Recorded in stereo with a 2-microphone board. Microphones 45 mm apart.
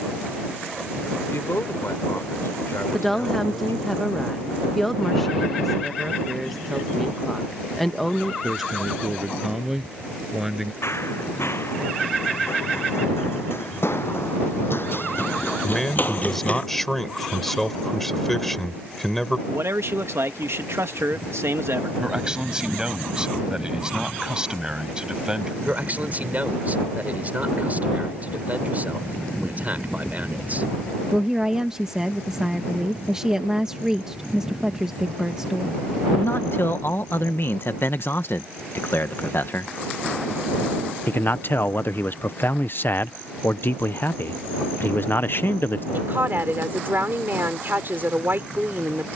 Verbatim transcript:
Before we went off to The travel together, Dullhamptons have arrived. Field Marshal Lewis never appears till three o'clock, and only Thurston reported calmly, winding a man who does not shrink from self-crucifixion can never. Whatever she looks like, you should trust her the same as ever. Your Excellency knows that it is not customary to defend her. Your Excellency knows that it is not customary to defend yourself when attacked by bandits. Well, here I am, she said with a sigh of relief as she at last reached Mister Fletcher's Big Bird store. Not until all other means have been exhausted, declared the professor. He could not tell whether he was profoundly sad or deeply happy, but he was not ashamed of it. He caught at it as a drowning man catches at a white gleam in the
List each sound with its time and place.
1.3 s a man speaking: 65° left (ahead or behind)
2.9 s a woman speaking: 5° left (ahead or behind)
8.4 s a man speaking: 10° right (ahead or behind)
10.8 s running footsteps: 75° left (ahead or behind); by 16.6 s 35° left (ahead or behind)
15.6 s a man speaking: 5° left (ahead or behind)
19.5 s a man speaking: 75° right (ahead or behind)
22.0 s a man speaking: 15° right (ahead or behind)
25.6 s a man speaking: 40° right (ahead or behind)
31.1 s a woman speaking: 15° right (ahead or behind)
36.2 s a man speaking: 55° left (ahead or behind)
41.1 s a man speaking: 50° left (ahead or behind)
45.9 s a woman speaking: 50° right (ahead or behind)